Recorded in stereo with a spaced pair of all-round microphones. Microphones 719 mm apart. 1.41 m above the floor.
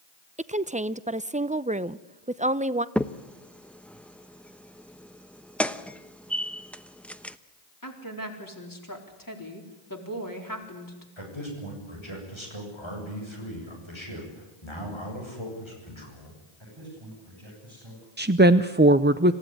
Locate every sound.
0.4 s a woman speaking: 10° right (ahead or behind), 0.6 m
3.0 s a crack: centre (ahead or behind), 0.7 m
7.8 s a woman speaking: 25° left (ahead or behind), 4.5 m
11.2 s a man speaking: 40° left (ahead or behind), 8 m
16.6 s a man speaking: 30° right (ahead or behind), 10 m
18.2 s a woman speaking: 15° right (ahead or behind), 0.5 m